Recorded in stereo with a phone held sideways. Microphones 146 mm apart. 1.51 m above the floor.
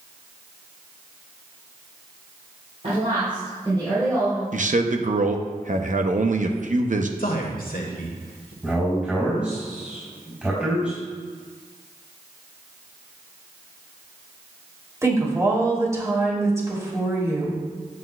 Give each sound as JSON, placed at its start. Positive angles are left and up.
{"t": 2.8, "sound": "a woman speaking", "side_deg": -50, "distance_m": 4.0}
{"t": 4.5, "sound": "a man speaking", "side_deg": -60, "distance_m": 0.7}
{"t": 7.2, "sound": "a man speaking", "side_deg": 80, "distance_m": 1.5}
{"t": 8.6, "sound": "a man speaking", "side_deg": -10, "distance_m": 4.0}
{"t": 15.0, "sound": "a woman speaking", "side_deg": -20, "distance_m": 3.0}